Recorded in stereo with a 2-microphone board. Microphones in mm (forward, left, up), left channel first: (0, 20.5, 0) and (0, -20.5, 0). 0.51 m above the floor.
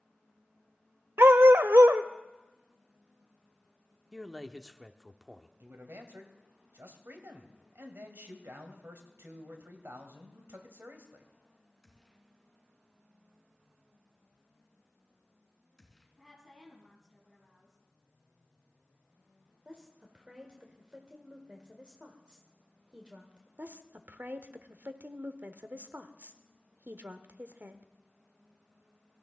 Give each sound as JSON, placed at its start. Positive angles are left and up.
{"t": 1.2, "sound": "a dog barking", "side_deg": -70, "distance_m": 0.9}
{"t": 4.1, "sound": "a man speaking", "side_deg": -5, "distance_m": 0.9}
{"t": 5.6, "sound": "a man speaking", "side_deg": -65, "distance_m": 2.5}
{"t": 11.8, "sound": "a gunshot", "side_deg": 10, "distance_m": 3.0}
{"t": 16.2, "sound": "a woman speaking", "side_deg": -5, "distance_m": 3.5}
{"t": 19.6, "sound": "a woman speaking", "side_deg": -20, "distance_m": 2.0}
{"t": 23.6, "sound": "a woman speaking", "side_deg": -50, "distance_m": 1.3}